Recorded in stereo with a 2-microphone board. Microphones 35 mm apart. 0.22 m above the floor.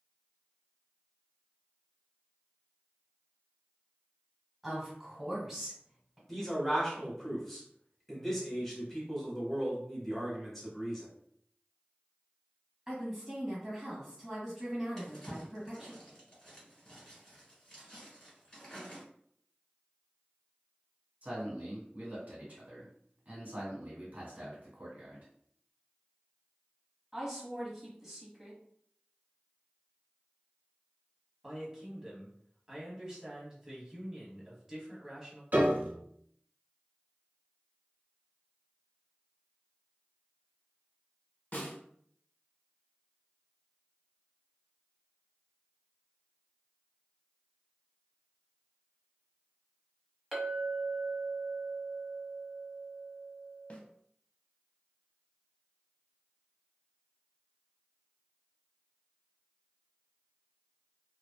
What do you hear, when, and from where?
4.6 s a woman speaking: 5° right (ahead or behind), 1.4 m
6.3 s a man speaking: centre (ahead or behind), 1.0 m
12.9 s a woman speaking: 10° right (ahead or behind), 1.6 m
15.0 s a drawer: 15° left (ahead or behind), 1.7 m
21.2 s a man speaking: 45° right (ahead or behind), 1.7 m
27.1 s a woman speaking: 10° right (ahead or behind), 1.0 m
31.4 s a man speaking: 20° right (ahead or behind), 1.1 m
35.5 s a piano: 60° right (ahead or behind), 0.9 m
41.5 s a snare drum: 55° left (ahead or behind), 1.5 m
50.3 s a clink: centre (ahead or behind), 1.0 m
53.7 s a snare drum: 30° left (ahead or behind), 0.5 m